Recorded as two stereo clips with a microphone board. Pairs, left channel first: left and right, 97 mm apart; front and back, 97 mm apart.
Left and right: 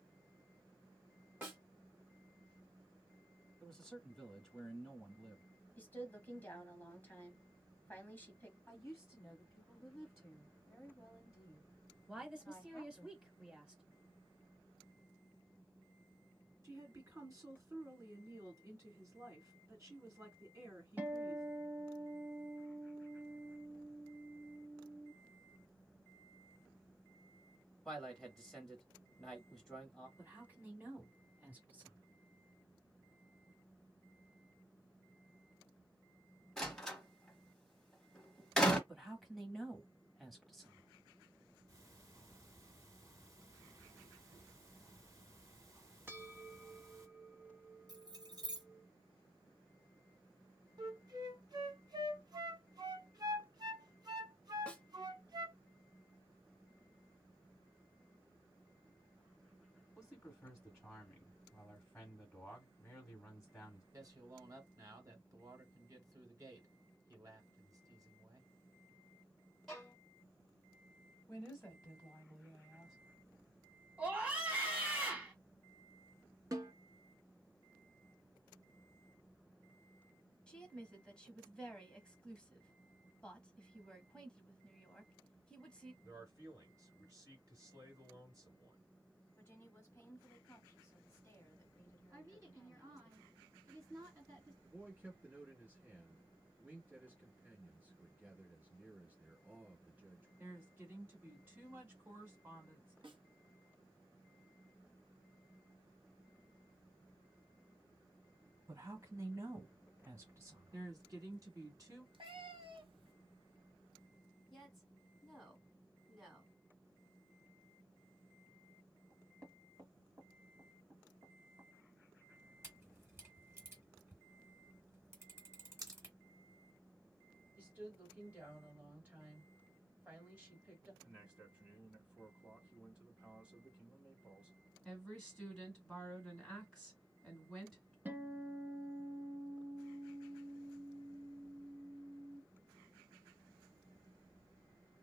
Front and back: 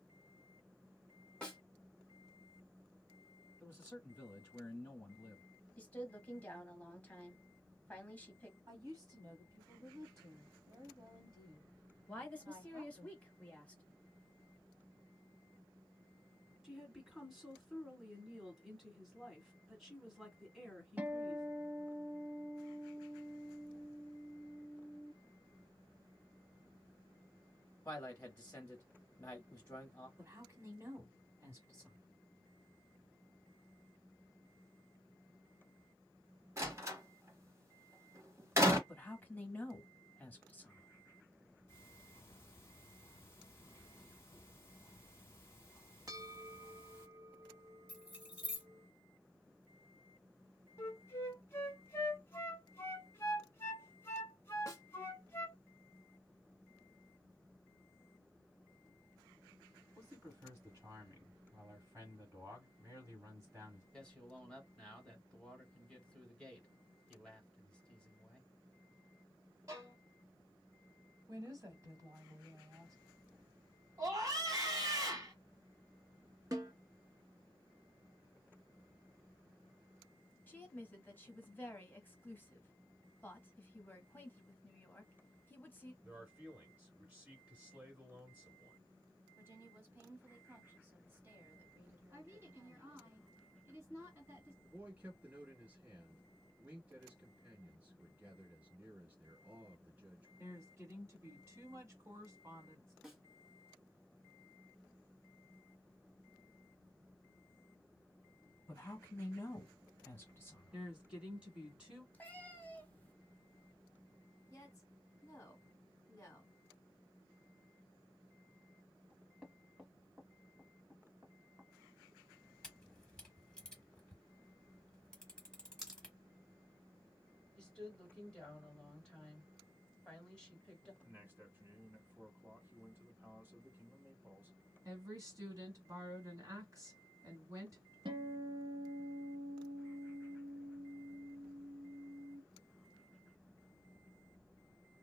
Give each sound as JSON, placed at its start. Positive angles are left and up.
{"t": 1.4, "sound": "a snare drum", "azimuth_deg": -55, "distance_m": 1.4}
{"t": 3.6, "sound": "a man speaking", "azimuth_deg": 5, "distance_m": 1.0}
{"t": 5.8, "sound": "a woman speaking", "azimuth_deg": 50, "distance_m": 1.0}
{"t": 8.7, "sound": "a woman speaking", "azimuth_deg": 160, "distance_m": 1.2}
{"t": 12.1, "sound": "a woman speaking", "azimuth_deg": -30, "distance_m": 0.9}
{"t": 16.6, "sound": "a woman speaking", "azimuth_deg": -100, "distance_m": 1.8}
{"t": 21.0, "sound": "a guitar", "azimuth_deg": -135, "distance_m": 0.6}
{"t": 27.9, "sound": "a man speaking", "azimuth_deg": -5, "distance_m": 1.0}
{"t": 30.2, "sound": "a man speaking", "azimuth_deg": -150, "distance_m": 1.6}
{"t": 36.6, "sound": "a door slam", "azimuth_deg": 165, "distance_m": 1.0}
{"t": 38.9, "sound": "a man speaking", "azimuth_deg": 5, "distance_m": 1.1}
{"t": 41.7, "sound": "ticking", "azimuth_deg": -45, "distance_m": 0.8}
{"t": 46.1, "sound": "a bell", "azimuth_deg": -150, "distance_m": 0.6}
{"t": 47.9, "sound": "keys jangling", "azimuth_deg": -105, "distance_m": 1.5}
{"t": 50.8, "sound": "a flute", "azimuth_deg": -55, "distance_m": 0.7}
{"t": 54.7, "sound": "a snare drum", "azimuth_deg": 20, "distance_m": 0.7}
{"t": 60.0, "sound": "a man speaking", "azimuth_deg": 160, "distance_m": 1.6}
{"t": 63.9, "sound": "a man speaking", "azimuth_deg": -75, "distance_m": 1.2}
{"t": 69.7, "sound": "a violin", "azimuth_deg": 175, "distance_m": 1.4}
{"t": 71.3, "sound": "a woman speaking", "azimuth_deg": -175, "distance_m": 1.7}
{"t": 74.0, "sound": "a scream", "azimuth_deg": -155, "distance_m": 1.3}
{"t": 76.5, "sound": "a snare drum", "azimuth_deg": -135, "distance_m": 0.9}
{"t": 80.5, "sound": "a woman speaking", "azimuth_deg": 25, "distance_m": 1.0}
{"t": 86.0, "sound": "a man speaking", "azimuth_deg": -120, "distance_m": 1.5}
{"t": 89.4, "sound": "a woman speaking", "azimuth_deg": 145, "distance_m": 1.3}
{"t": 92.1, "sound": "a woman speaking", "azimuth_deg": -120, "distance_m": 2.0}
{"t": 94.6, "sound": "a man speaking", "azimuth_deg": -130, "distance_m": 1.1}
{"t": 100.4, "sound": "a woman speaking", "azimuth_deg": -140, "distance_m": 1.8}
{"t": 103.0, "sound": "a snare drum", "azimuth_deg": -95, "distance_m": 1.1}
{"t": 108.7, "sound": "a man speaking", "azimuth_deg": -45, "distance_m": 1.3}
{"t": 110.7, "sound": "a woman speaking", "azimuth_deg": -105, "distance_m": 1.8}
{"t": 112.1, "sound": "a cat meowing", "azimuth_deg": -70, "distance_m": 0.9}
{"t": 114.5, "sound": "a woman speaking", "azimuth_deg": -20, "distance_m": 1.4}
{"t": 119.1, "sound": "knocking", "azimuth_deg": -110, "distance_m": 1.3}
{"t": 122.6, "sound": "a camera shutter", "azimuth_deg": -70, "distance_m": 1.3}
{"t": 125.8, "sound": "a pop", "azimuth_deg": -95, "distance_m": 1.7}
{"t": 127.6, "sound": "a woman speaking", "azimuth_deg": -60, "distance_m": 1.5}
{"t": 131.0, "sound": "a man speaking", "azimuth_deg": -155, "distance_m": 1.2}
{"t": 134.8, "sound": "a woman speaking", "azimuth_deg": 170, "distance_m": 1.9}
{"t": 138.1, "sound": "a guitar", "azimuth_deg": -160, "distance_m": 0.7}